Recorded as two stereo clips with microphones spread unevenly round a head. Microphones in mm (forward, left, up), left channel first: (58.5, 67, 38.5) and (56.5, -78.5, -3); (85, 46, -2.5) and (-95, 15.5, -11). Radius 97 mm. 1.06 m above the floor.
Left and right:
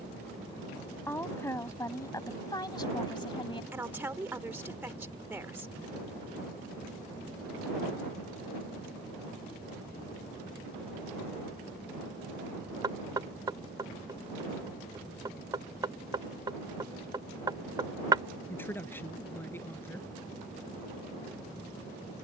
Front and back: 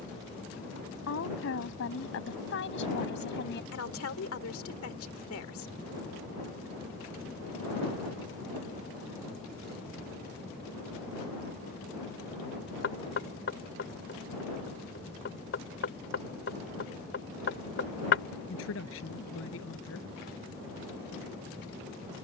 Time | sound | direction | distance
1.1 | a woman speaking | 15° left | ?
3.7 | a woman speaking | 15° right | ?
12.8 | knocking | 25° right | ?
18.5 | a man speaking | 15° left | ?